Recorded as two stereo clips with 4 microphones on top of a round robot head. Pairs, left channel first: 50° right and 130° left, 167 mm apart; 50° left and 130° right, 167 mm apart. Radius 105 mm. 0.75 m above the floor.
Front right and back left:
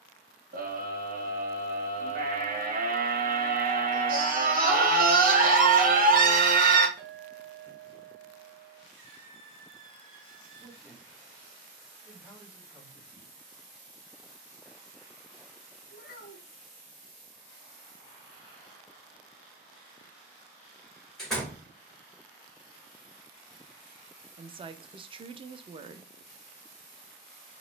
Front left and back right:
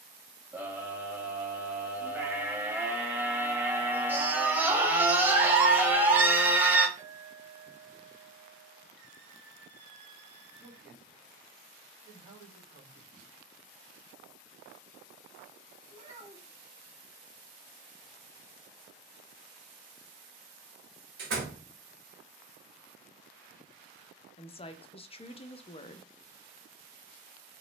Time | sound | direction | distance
0.5 | a scream | 155° left | 1.5 m
7.0 | a clink | 165° right | 2.5 m
9.0 | a squeak | 150° right | 1.9 m
10.6 | a man speaking | 150° right | 1.7 m
15.9 | a child speaking | 75° right | 1.6 m
21.2 | a door slam | 140° right | 2 m
24.4 | a woman speaking | 90° left | 0.6 m